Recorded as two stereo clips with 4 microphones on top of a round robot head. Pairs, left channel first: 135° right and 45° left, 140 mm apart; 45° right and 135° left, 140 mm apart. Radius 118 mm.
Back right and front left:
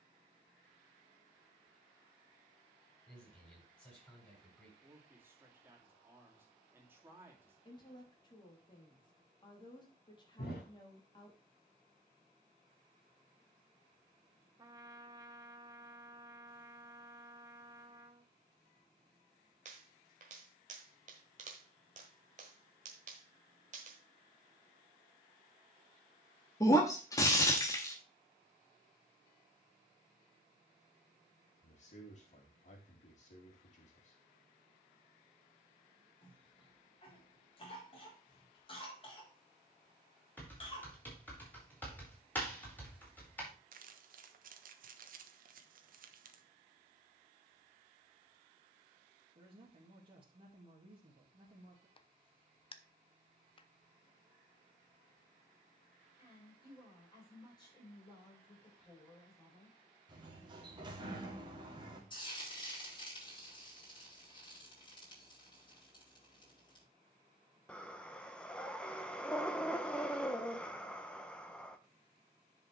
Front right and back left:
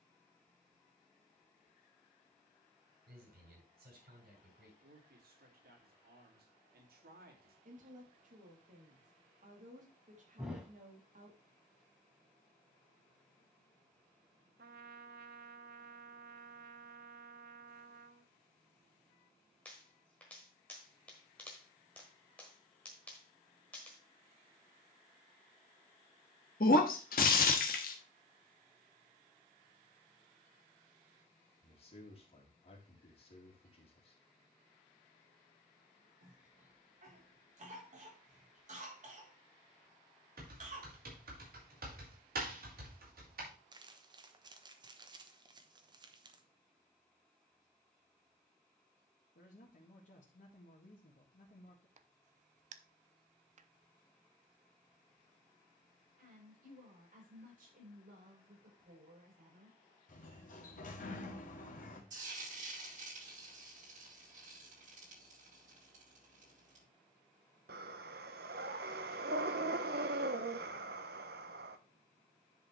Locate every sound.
3.1 s a man speaking: 145° left, 7 m
4.8 s a man speaking: 120° left, 2.5 m
7.7 s a woman speaking: 165° left, 3 m
10.4 s a thud: 145° right, 3.5 m
14.6 s a trumpet: 110° left, 0.6 m
19.6 s a pop: 30° left, 1.2 m
26.6 s breaking glass: 65° right, 1.0 m
31.6 s a man speaking: 90° right, 2.5 m
36.2 s a cough: 170° left, 4 m
40.4 s typing on a keyboard: 150° left, 5 m
43.7 s crumpling: 70° left, 1.1 m
49.4 s a man speaking: 10° right, 1.9 m
52.0 s a crack: 170° left, 0.7 m
56.2 s a woman speaking: 165° left, 5.5 m
60.1 s a sliding door: 15° right, 2.0 m
62.1 s frying: 170° left, 6.5 m
67.7 s breathing: 145° left, 0.5 m